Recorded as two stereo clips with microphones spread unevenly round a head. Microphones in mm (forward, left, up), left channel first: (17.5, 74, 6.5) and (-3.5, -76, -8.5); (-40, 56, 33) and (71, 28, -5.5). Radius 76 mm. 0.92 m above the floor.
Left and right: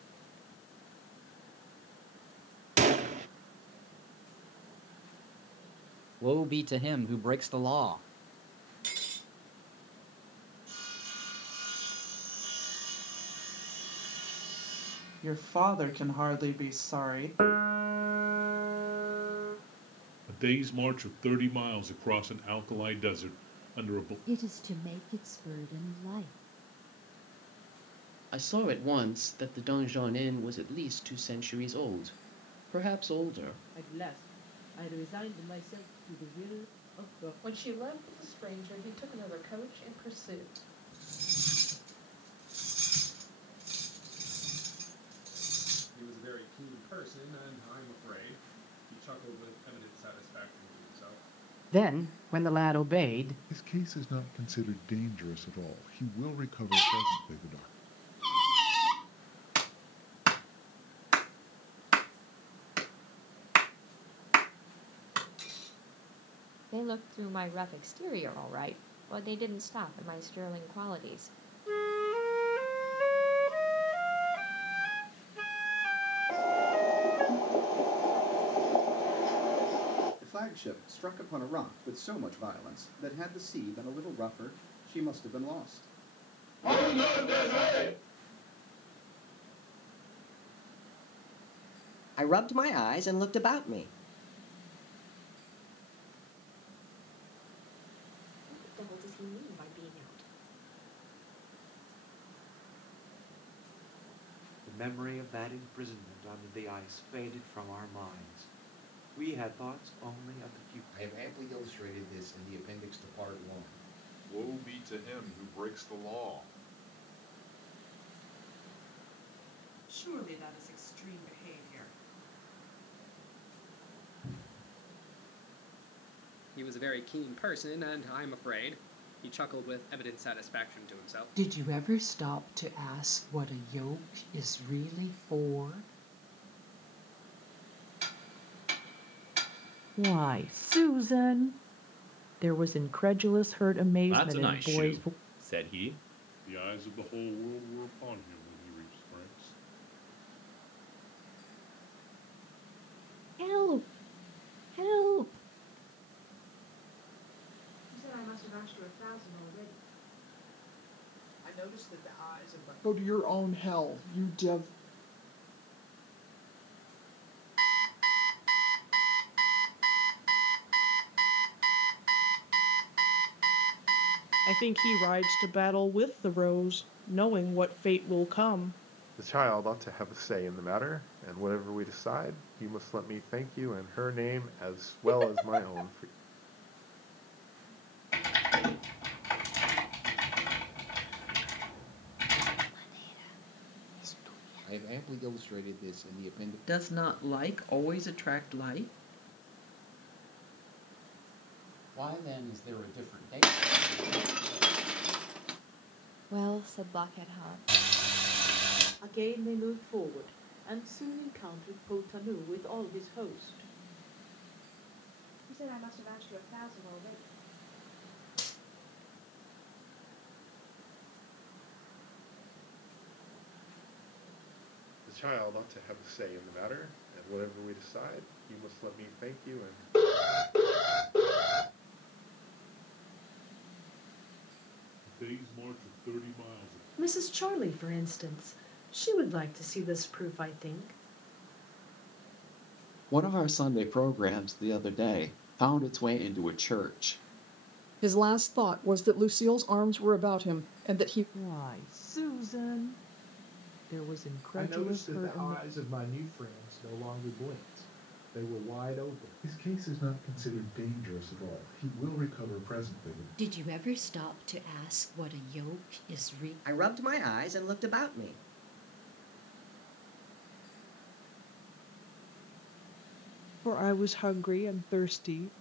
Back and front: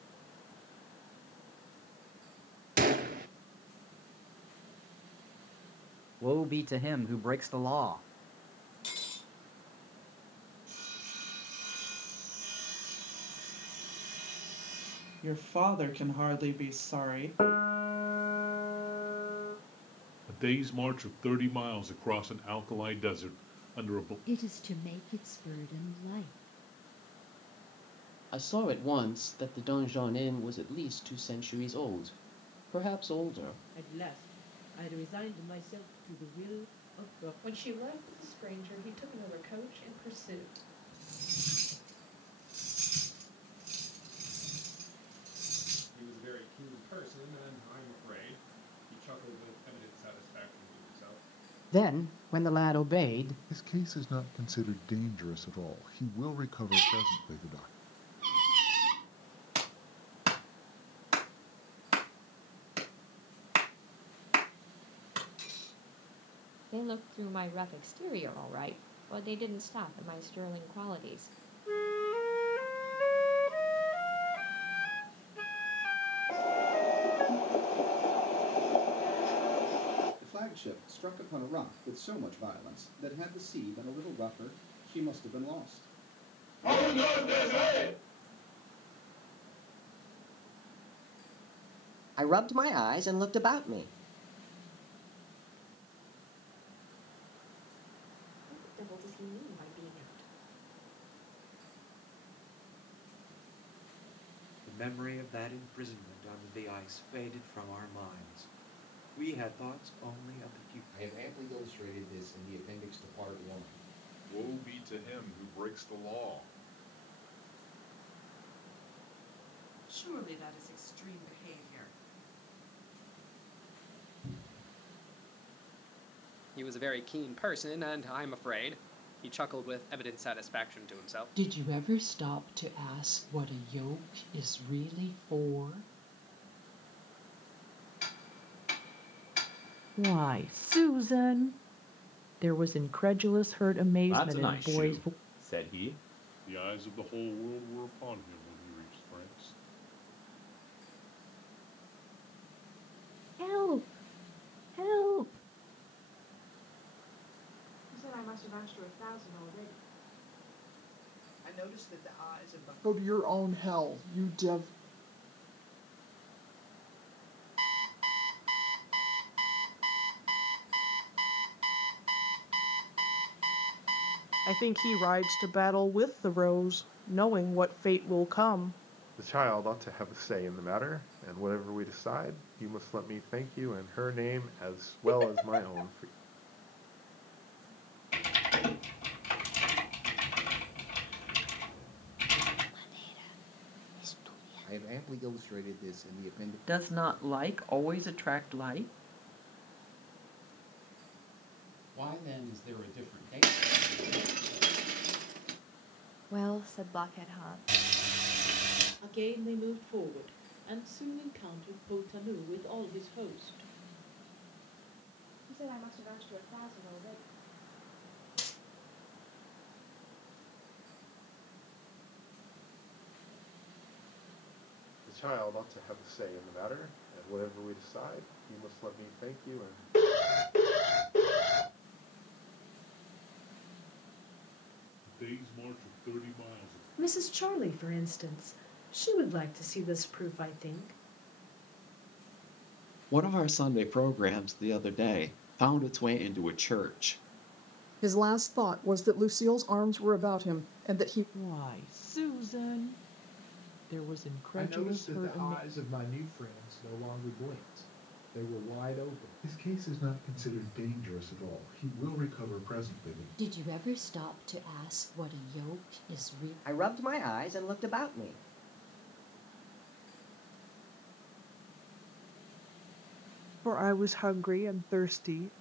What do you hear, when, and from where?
2.8 s a gunshot: 55° right, 0.6 m
6.2 s a man speaking: 60° right, 0.5 m
8.8 s cutlery clinking: 140° right, 2.5 m
10.7 s sawing: 45° right, 5.5 m
15.2 s a woman speaking: 40° right, 1.6 m
17.4 s a piano: 140° right, 1.3 m
20.3 s a man speaking: 90° right, 1.1 m
24.3 s a woman speaking: 165° right, 0.7 m
28.3 s a woman speaking: 130° right, 1.2 m
33.8 s a woman speaking: 160° left, 1.5 m
37.4 s a woman speaking: 35° right, 3.5 m
40.5 s cutlery clinking: 45° right, 5.5 m
46.0 s a man speaking: 35° right, 5 m
51.7 s a man speaking: 145° right, 0.8 m
53.5 s a man speaking: 105° left, 0.6 m
56.7 s a squeak: 5° right, 0.5 m
59.5 s a clap: 65° right, 4.5 m
65.4 s cutlery clinking: 170° left, 4 m
66.7 s a woman speaking: 40° right, 1.1 m
71.7 s a flute: 165° left, 0.7 m
76.3 s boiling: 150° left, 4.5 m
80.2 s a man speaking: 40° right, 2 m
86.6 s a shout: 140° left, 4.5 m
92.2 s a man speaking: 25° left, 1.0 m
98.5 s a woman speaking: 45° right, 3.5 m
104.7 s a man speaking: 175° right, 3 m
110.9 s a man speaking: 55° right, 5.5 m
114.3 s a man speaking: 175° left, 3 m
119.9 s a woman speaking: 125° left, 5 m
124.2 s a cupboard door: 30° right, 3 m
126.6 s a man speaking: 70° left, 1.0 m
131.4 s a woman speaking: 35° right, 1.5 m
138.0 s ticking: 145° right, 1.6 m
140.0 s a woman speaking: 35° right, 0.5 m
144.1 s a man speaking: 120° right, 1.2 m
146.5 s a man speaking: 120° left, 1.7 m
153.4 s a woman speaking: 70° right, 0.7 m
157.9 s a woman speaking: 110° left, 3 m
161.4 s a man speaking: 140° left, 3.5 m
162.8 s a woman speaking: 25° left, 1.0 m
167.6 s an alarm clock: 75° right, 1.1 m
174.5 s a woman speaking: 95° left, 0.7 m
179.2 s a man speaking: 40° right, 0.8 m
185.1 s a giggle: straight behind, 1.1 m
188.1 s typing on a keyboard: 155° left, 6.5 m
192.7 s whispering: 130° left, 0.6 m
194.6 s a man speaking: 55° right, 1.1 m
196.7 s a woman speaking: 55° left, 1.3 m
201.9 s a woman speaking: 35° right, 3.5 m
203.4 s breaking glass: 15° right, 0.8 m
206.3 s a woman speaking: 90° right, 1.0 m
207.7 s frying: 45° right, 2.5 m
209.0 s a woman speaking: 25° right, 2 m
215.5 s a woman speaking: 60° right, 1.8 m
218.4 s a dropped coin: 145° left, 3 m
225.1 s a man speaking: 125° right, 2.0 m
229.9 s an alarm: 150° left, 6.5 m
235.1 s a man speaking: 175° right, 3 m
237.0 s a woman speaking: 170° left, 2.5 m
243.1 s a woman speaking: 145° left, 1.2 m
248.0 s a woman speaking: 50° right, 0.6 m
251.3 s a woman speaking: 145° left, 1.0 m
254.6 s a man speaking: 170° right, 1.8 m
259.4 s a man speaking: 155° left, 3.5 m
263.4 s a woman speaking: 65° right, 1.4 m
266.6 s a man speaking: 110° right, 1.5 m
273.6 s a woman speaking: 35° left, 0.5 m